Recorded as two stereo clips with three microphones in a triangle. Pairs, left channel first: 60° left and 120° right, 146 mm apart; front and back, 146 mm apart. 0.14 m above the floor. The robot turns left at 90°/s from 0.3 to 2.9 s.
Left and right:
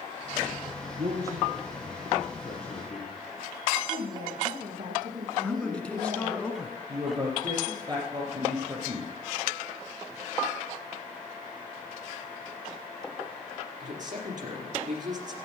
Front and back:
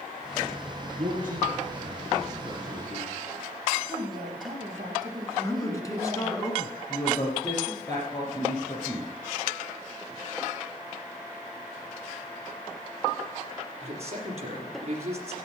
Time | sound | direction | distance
1.0 | a man speaking | 160° right | 3 m
3.9 | a woman speaking | 120° right | 5 m
5.4 | a man speaking | 10° right | 1.6 m
6.9 | a woman speaking | 70° right | 3.5 m
13.8 | a man speaking | 140° right | 3.5 m